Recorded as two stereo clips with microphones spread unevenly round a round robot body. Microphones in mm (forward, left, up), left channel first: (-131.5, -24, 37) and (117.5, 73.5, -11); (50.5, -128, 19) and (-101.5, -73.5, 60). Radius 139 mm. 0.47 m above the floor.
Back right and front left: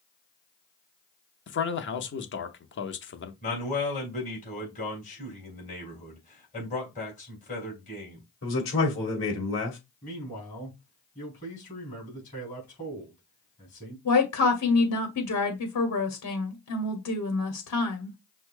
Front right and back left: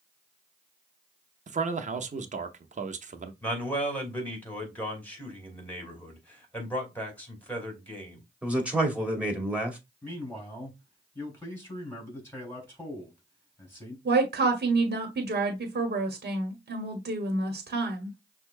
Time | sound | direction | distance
1.5 | a man speaking | 175° right | 0.8 m
3.4 | a man speaking | 90° right | 2.5 m
8.4 | a man speaking | 110° right | 2 m
10.0 | a man speaking | 90° right | 3.5 m
14.1 | a woman speaking | straight behind | 1.3 m